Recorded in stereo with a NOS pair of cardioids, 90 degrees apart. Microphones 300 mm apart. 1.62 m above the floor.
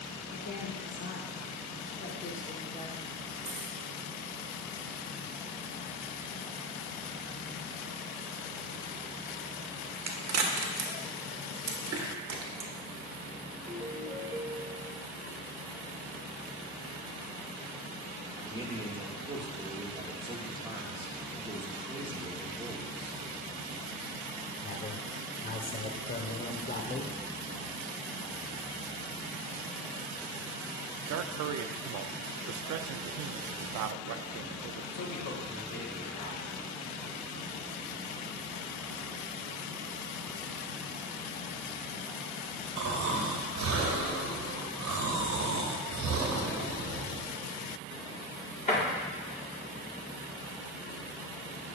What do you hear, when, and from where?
0.3 s a woman speaking: 65° left, 1.8 m; by 3.2 s 10° left, 1.8 m
3.5 s a camera shutter: 15° right, 3 m
10.1 s a crack: 70° right, 1.3 m
13.6 s a ringtone: 10° right, 1.7 m
18.4 s a man speaking: 15° right, 1.7 m
24.6 s a man speaking: 30° left, 1.1 m
31.1 s a man speaking: 70° right, 0.5 m
34.9 s a man speaking: 60° left, 2 m
42.8 s snoring: 70° right, 1.4 m
48.7 s a door slam: 25° left, 1.5 m